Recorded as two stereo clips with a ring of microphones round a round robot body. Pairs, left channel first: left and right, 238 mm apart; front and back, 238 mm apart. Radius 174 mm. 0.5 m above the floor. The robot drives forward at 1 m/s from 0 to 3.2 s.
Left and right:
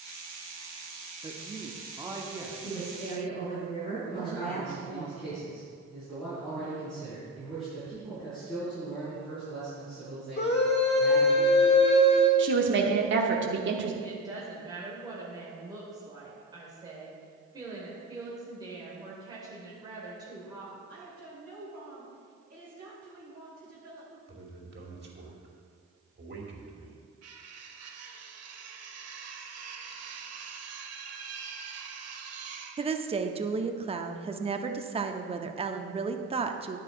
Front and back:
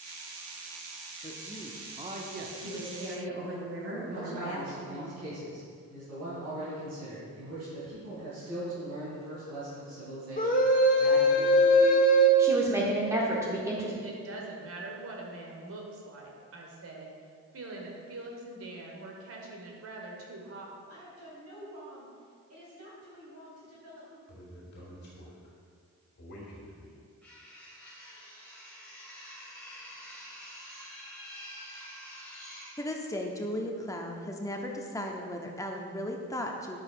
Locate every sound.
1.2 s a man speaking: 30° right, 1.0 m; by 2.5 s 165° right, 1.3 m
2.6 s a woman speaking: 150° left, 3.5 m; by 5.0 s 155° left, 4 m
4.0 s a man speaking: straight behind, 4 m
10.4 s a scream: 55° left, 1.3 m
12.4 s a woman speaking: 105° right, 0.9 m
14.0 s a woman speaking: 165° right, 1.9 m
20.9 s a woman speaking: 150° right, 3.5 m
24.3 s a man speaking: 50° right, 2.5 m
27.2 s cutlery clinking: 85° right, 1.4 m
32.8 s a woman speaking: 60° right, 0.7 m